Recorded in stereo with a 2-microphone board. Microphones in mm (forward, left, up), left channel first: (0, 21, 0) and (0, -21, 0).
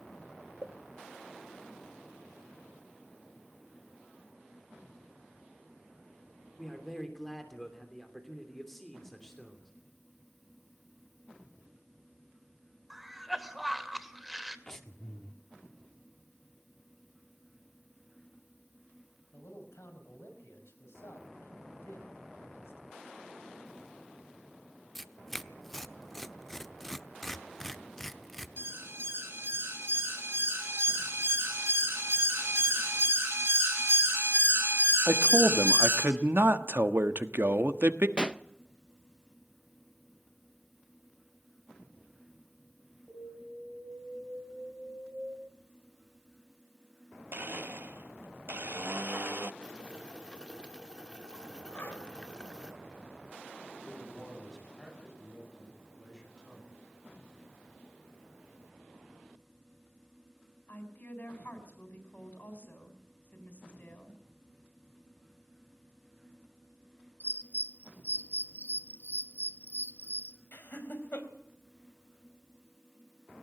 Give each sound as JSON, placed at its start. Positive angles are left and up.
{"t": 0.6, "sound": "a pop", "side_deg": -65, "distance_m": 1.7}
{"t": 6.6, "sound": "a man speaking", "side_deg": 5, "distance_m": 3.0}
{"t": 12.9, "sound": "a cough", "side_deg": 0, "distance_m": 2.5}
{"t": 14.7, "sound": "breathing", "side_deg": 15, "distance_m": 1.8}
{"t": 19.3, "sound": "a man speaking", "side_deg": 80, "distance_m": 5.5}
{"t": 24.9, "sound": "tearing paper", "side_deg": 10, "distance_m": 0.8}
{"t": 28.6, "sound": "an alarm", "side_deg": -60, "distance_m": 7.0}
{"t": 35.1, "sound": "a man speaking", "side_deg": -55, "distance_m": 1.3}
{"t": 38.2, "sound": "a pop", "side_deg": -25, "distance_m": 0.6}
{"t": 43.1, "sound": "an alarm", "side_deg": -20, "distance_m": 5.5}
{"t": 47.3, "sound": "a blender", "side_deg": -55, "distance_m": 0.5}
{"t": 49.6, "sound": "boiling", "side_deg": 15, "distance_m": 1.5}
{"t": 51.7, "sound": "breathing", "side_deg": 65, "distance_m": 4.5}
{"t": 53.8, "sound": "a man speaking", "side_deg": -5, "distance_m": 8.0}
{"t": 60.7, "sound": "a woman speaking", "side_deg": 45, "distance_m": 4.0}
{"t": 67.2, "sound": "a bird", "side_deg": 40, "distance_m": 1.0}
{"t": 70.5, "sound": "laughter", "side_deg": 50, "distance_m": 4.0}